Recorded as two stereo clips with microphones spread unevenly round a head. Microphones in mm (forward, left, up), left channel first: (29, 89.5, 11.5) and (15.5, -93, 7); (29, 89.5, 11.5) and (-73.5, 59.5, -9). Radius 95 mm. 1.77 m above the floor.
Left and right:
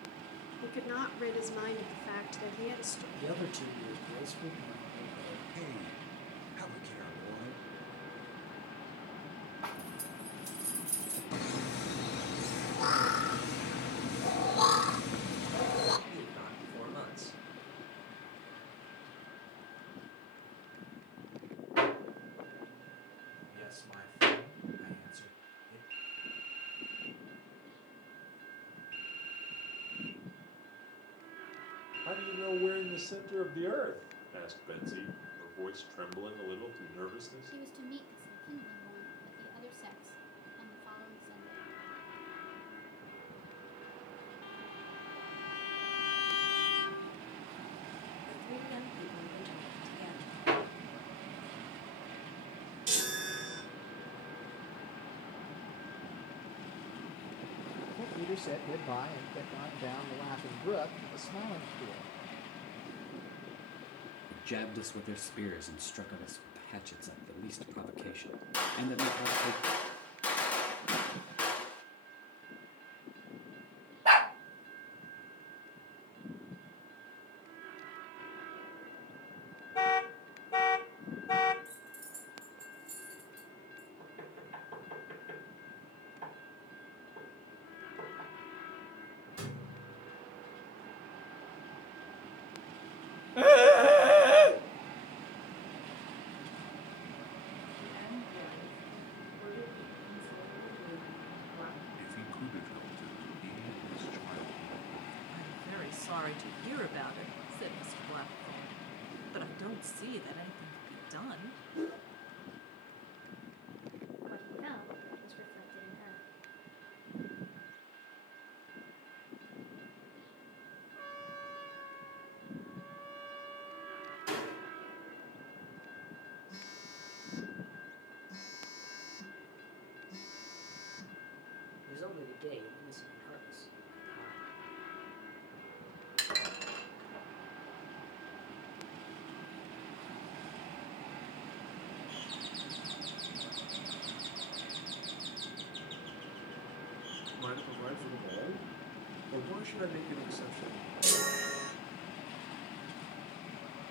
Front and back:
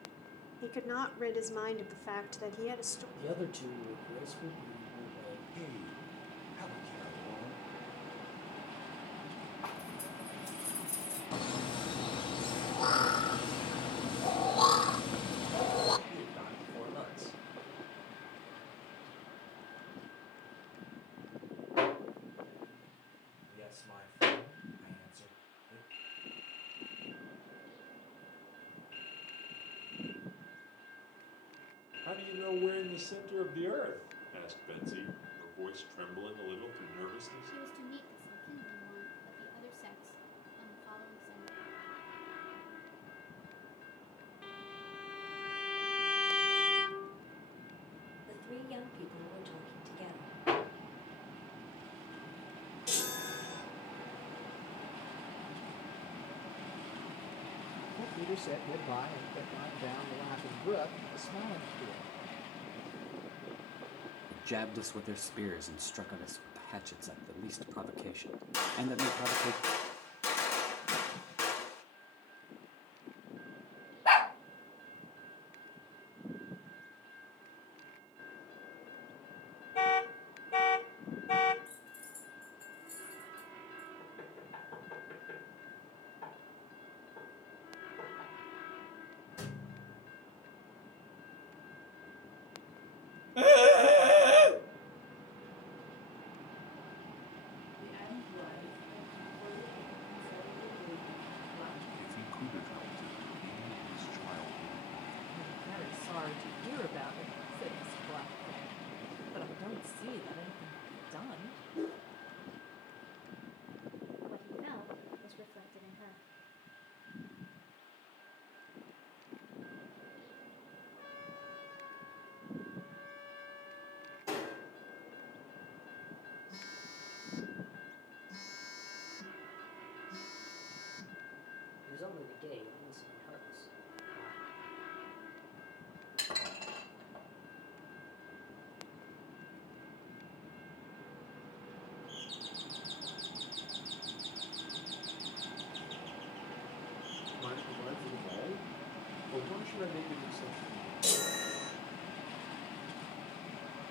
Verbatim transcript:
He could not rid his mind of the fact that he had a story. The other two were graceful. Hey, hello, Caroline. He had gone for four months. Yes, my friend, I answered. How do you know we're in the center of the earth? Asked Betsy, her voice trembling a little through nervousness. She was to meet this infinity one of the other sex on the following Sunday. The three young people were talking together. Well, Peter said goodbye and kept on down the Laughing Brook, a smiling pool. Jabbed us with their spears and struck at us with hatchets at the least provocation, and that may provocate. Only the day of innocent hearts. Mind if I provide for the ball? Or why should I make an exception?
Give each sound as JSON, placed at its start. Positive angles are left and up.
{"t": 0.6, "sound": "a woman speaking", "azimuth_deg": 70, "distance_m": 1.0}
{"t": 3.2, "sound": "a man speaking", "azimuth_deg": -100, "distance_m": 1.4}
{"t": 5.5, "sound": "a man speaking", "azimuth_deg": -60, "distance_m": 1.1}
{"t": 9.6, "sound": "a zipper", "azimuth_deg": -45, "distance_m": 2.5}
{"t": 11.3, "sound": "laughter", "azimuth_deg": 55, "distance_m": 0.9}
{"t": 16.1, "sound": "a man speaking", "azimuth_deg": -65, "distance_m": 4.0}
{"t": 21.8, "sound": "hammering", "azimuth_deg": -95, "distance_m": 3.5}
{"t": 23.5, "sound": "a man speaking", "azimuth_deg": -85, "distance_m": 3.0}
{"t": 25.9, "sound": "a phone ringing", "azimuth_deg": -60, "distance_m": 4.5}
{"t": 32.0, "sound": "a man speaking", "azimuth_deg": -165, "distance_m": 1.6}
{"t": 37.5, "sound": "a woman speaking", "azimuth_deg": -30, "distance_m": 1.9}
{"t": 44.4, "sound": "a violin", "azimuth_deg": 110, "distance_m": 0.7}
{"t": 48.3, "sound": "a woman speaking", "azimuth_deg": -70, "distance_m": 4.0}
{"t": 50.5, "sound": "hammering", "azimuth_deg": -65, "distance_m": 2.5}
{"t": 52.9, "sound": "a chime", "azimuth_deg": -75, "distance_m": 3.0}
{"t": 58.0, "sound": "a man speaking", "azimuth_deg": 20, "distance_m": 0.6}
{"t": 64.3, "sound": "a man speaking", "azimuth_deg": 135, "distance_m": 0.7}
{"t": 68.5, "sound": "a gunshot", "azimuth_deg": 15, "distance_m": 1.3}
{"t": 74.0, "sound": "a dog barking", "azimuth_deg": -40, "distance_m": 3.5}
{"t": 79.8, "sound": "an alarm", "azimuth_deg": 15, "distance_m": 1.6}
{"t": 81.7, "sound": "keys jangling", "azimuth_deg": -80, "distance_m": 5.0}
{"t": 84.0, "sound": "knocking", "azimuth_deg": -45, "distance_m": 2.5}
{"t": 89.4, "sound": "a thud", "azimuth_deg": -80, "distance_m": 5.0}
{"t": 93.4, "sound": "a scream", "azimuth_deg": 180, "distance_m": 1.2}
{"t": 97.8, "sound": "a woman speaking", "azimuth_deg": -45, "distance_m": 4.0}
{"t": 102.0, "sound": "a man speaking", "azimuth_deg": 65, "distance_m": 0.8}
{"t": 105.3, "sound": "a woman speaking", "azimuth_deg": -80, "distance_m": 1.0}
{"t": 111.7, "sound": "a whoosh", "azimuth_deg": -75, "distance_m": 5.5}
{"t": 114.3, "sound": "a woman speaking", "azimuth_deg": -130, "distance_m": 1.3}
{"t": 121.0, "sound": "a trumpet", "azimuth_deg": -90, "distance_m": 5.5}
{"t": 124.3, "sound": "a door slam", "azimuth_deg": -90, "distance_m": 4.0}
{"t": 126.5, "sound": "a phone buzzing", "azimuth_deg": 25, "distance_m": 1.3}
{"t": 131.9, "sound": "a man speaking", "azimuth_deg": -75, "distance_m": 2.0}
{"t": 136.2, "sound": "dishes clattering", "azimuth_deg": -100, "distance_m": 1.4}
{"t": 142.1, "sound": "a doorbell", "azimuth_deg": -160, "distance_m": 1.5}
{"t": 147.4, "sound": "a man speaking", "azimuth_deg": -65, "distance_m": 1.6}
{"t": 151.0, "sound": "a chime", "azimuth_deg": -55, "distance_m": 2.5}